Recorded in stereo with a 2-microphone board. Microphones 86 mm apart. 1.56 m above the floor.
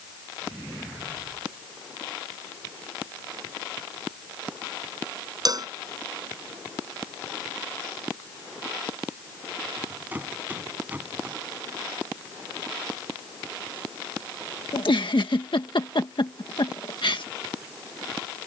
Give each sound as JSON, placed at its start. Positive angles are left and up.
{"t": 5.5, "sound": "a cowbell", "side_deg": -50}
{"t": 9.8, "sound": "a rattle", "side_deg": -20}
{"t": 14.7, "sound": "a giggle", "side_deg": 70}